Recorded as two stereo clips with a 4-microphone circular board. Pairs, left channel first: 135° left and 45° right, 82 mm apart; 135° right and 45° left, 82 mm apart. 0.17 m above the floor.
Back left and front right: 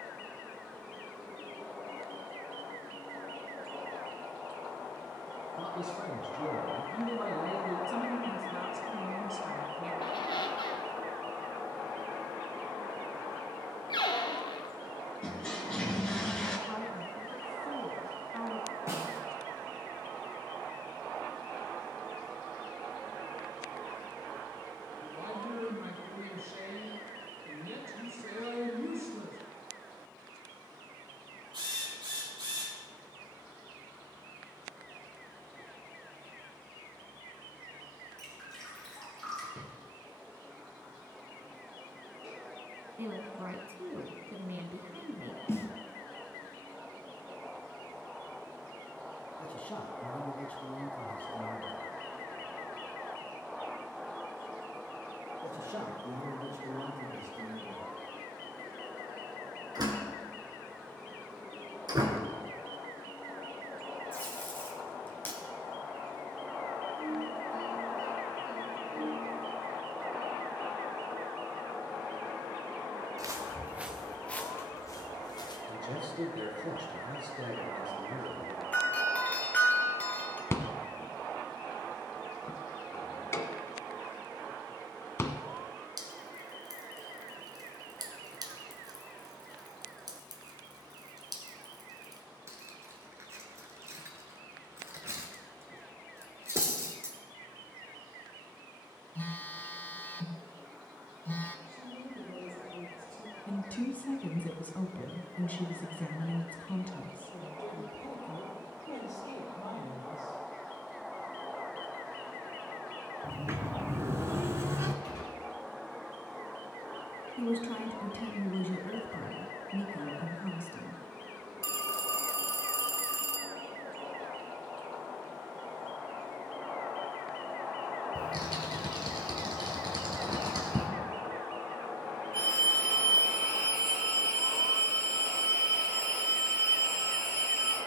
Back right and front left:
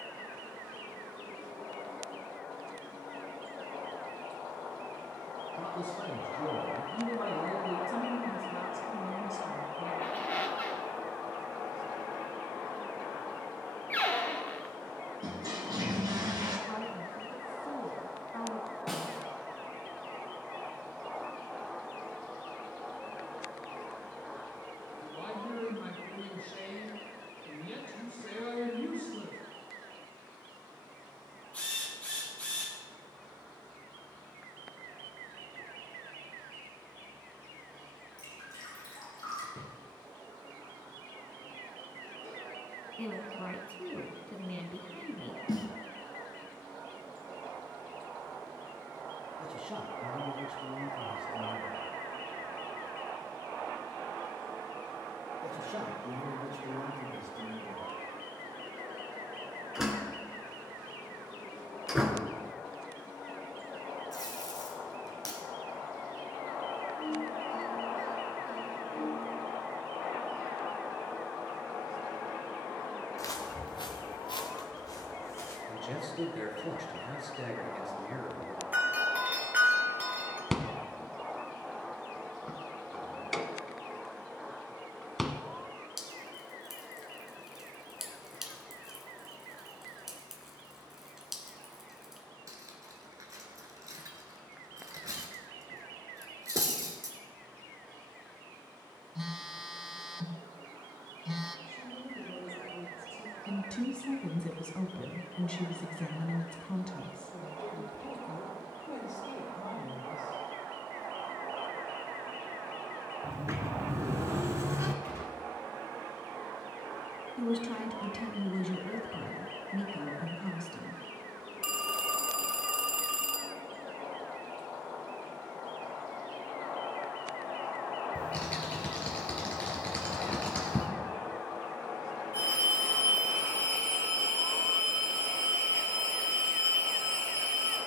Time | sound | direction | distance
5.6 | a man speaking | 115° right | 1.5 m
7.9 | a woman speaking | 135° right | 1.9 m
10.0 | a squeak | 155° left | 0.9 m
15.2 | a toilet flushing | 60° left | 1.8 m
16.7 | a woman speaking | 145° right | 1.2 m
18.9 | a snare drum | 50° right | 1.9 m
25.0 | a woman speaking | 75° right | 2 m
31.5 | a drill | 65° right | 4 m
38.2 | dripping | 140° right | 4.5 m
39.5 | a rattle | 130° right | 5.5 m
43.0 | a woman speaking | 75° right | 1.2 m
45.5 | a snare drum | 165° right | 0.7 m
49.4 | a man speaking | 100° left | 1.5 m
55.4 | a man speaking | 5° left | 3 m
59.8 | a door slam | 40° right | 2 m
64.1 | tape being pulled | 165° right | 1.9 m
67.0 | a violin | 90° right | 4.5 m
73.2 | footsteps | 90° right | 1.4 m
75.7 | a man speaking | 45° right | 2.5 m
78.7 | a doorbell | 85° left | 1.5 m
80.5 | a rattle | 140° left | 0.8 m
86.0 | dripping | 40° right | 1.3 m
92.5 | cutlery clinking | 5° left | 1.5 m
99.2 | a phone buzzing | 120° left | 0.8 m
101.7 | a woman speaking | 80° right | 4.5 m
103.5 | a woman speaking | 170° left | 1.0 m
107.3 | a woman speaking | straight behind | 4 m
113.2 | a sliding door | 5° left | 0.9 m
115.0 | a gunshot | 175° left | 3.5 m
117.4 | a woman speaking | 155° left | 1.1 m
121.6 | a phone ringing | 125° left | 0.8 m
128.2 | typing on a keyboard | 65° right | 2 m
132.3 | a phone ringing | 165° right | 4 m